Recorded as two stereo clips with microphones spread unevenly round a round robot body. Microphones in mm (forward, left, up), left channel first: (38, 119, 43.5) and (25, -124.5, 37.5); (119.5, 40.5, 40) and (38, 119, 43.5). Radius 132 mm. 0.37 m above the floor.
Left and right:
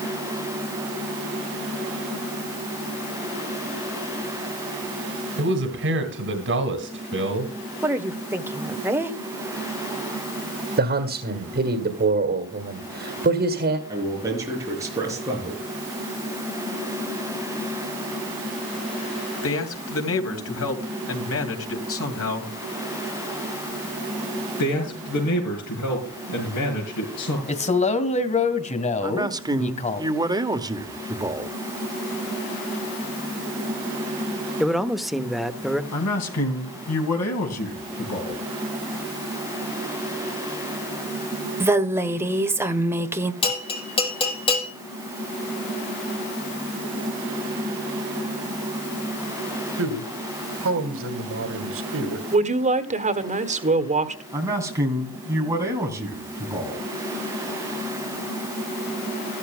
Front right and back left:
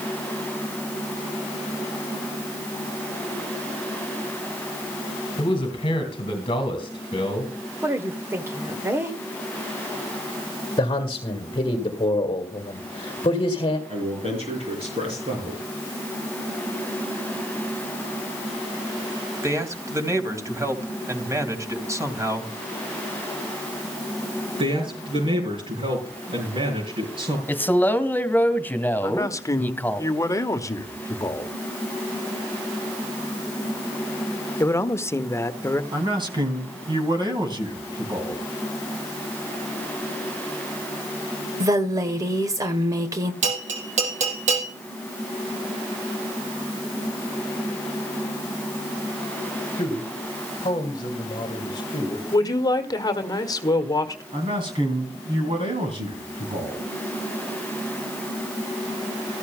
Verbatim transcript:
Who is a parent to the dullest, Phil? What are you thinking of, eh? The huntsman pitied the poor old woman, put his hand... I will venture to express the hope. They asked the neighbors to help and managed it somehow. They asked the neighbors to help and managed it somehow. It's a lonely road, you know. I'm asking you what ails you, Duvall. It would almost seem that... I'm asking you what ails you, Duvall. The ladies are making... Two poems in the bottom school. Would you like to have a nice, well-washed... I'm asking you what ails you, Duvall.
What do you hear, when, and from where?
5.4 s a man speaking: 80° right, 2 m
7.8 s a woman speaking: 165° right, 1.3 m
10.8 s a man speaking: 75° right, 1.9 m
13.9 s a man speaking: 170° right, 5.5 m
19.4 s a man speaking: 75° left, 3 m
24.6 s a man speaking: 110° left, 5.5 m
27.5 s a man speaking: 30° left, 2 m
29.0 s a man speaking: 40° right, 1.3 m
34.6 s a man speaking: 5° right, 1.0 m
35.9 s a man speaking: 90° left, 3.5 m
41.6 s a woman speaking: 170° right, 1.2 m
43.4 s a bell: 155° left, 3 m
49.8 s a man speaking: 95° right, 2.5 m
52.3 s a woman speaking: 60° right, 1.6 m
54.3 s a man speaking: 170° right, 3 m